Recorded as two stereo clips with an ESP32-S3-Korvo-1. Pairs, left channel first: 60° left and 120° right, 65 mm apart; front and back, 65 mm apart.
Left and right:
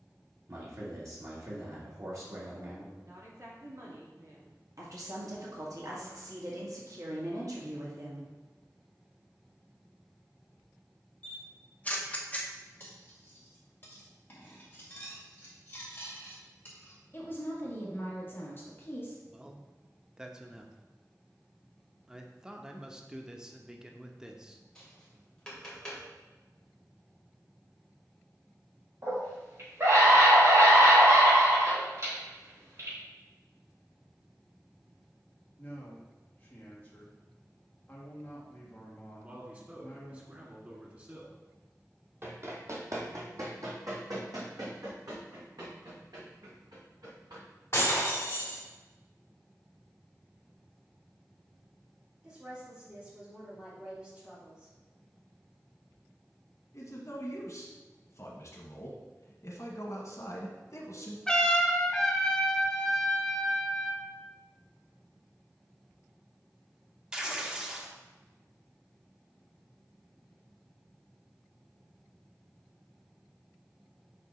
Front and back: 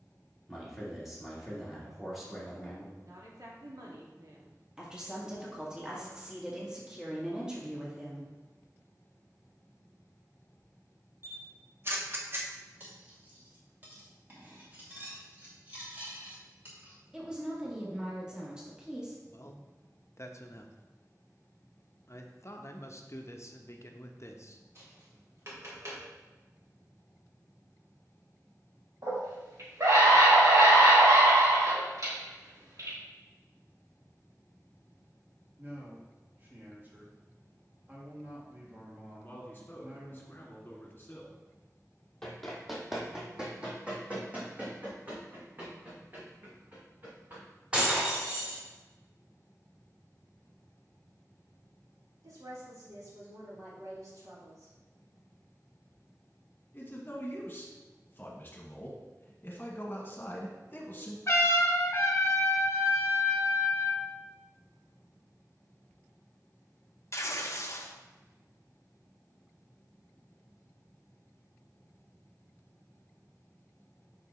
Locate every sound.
0.5 s a man speaking: 95° right, 2.5 m
3.0 s a woman speaking: 160° right, 1.7 m
4.8 s a woman speaking: 100° right, 1.6 m
11.2 s a camera shutter: 130° left, 0.9 m
12.8 s cutlery clinking: 120° left, 2.5 m
17.1 s a woman speaking: 105° left, 1.3 m
19.3 s a man speaking: 40° right, 0.6 m
24.8 s tapping: 140° left, 2 m
29.0 s a scream: 155° right, 3 m
35.5 s a man speaking: 120° left, 1.9 m
39.2 s a man speaking: 55° right, 1.8 m
42.2 s running footsteps: 80° right, 1.5 m; by 47.4 s 125° right, 4.5 m
47.7 s breaking glass: 105° left, 2.5 m
52.2 s a woman speaking: 165° left, 3 m
56.7 s a man speaking: 45° left, 1.3 m
61.3 s a trumpet: 20° right, 0.8 m
67.1 s tearing paper: 40° right, 0.7 m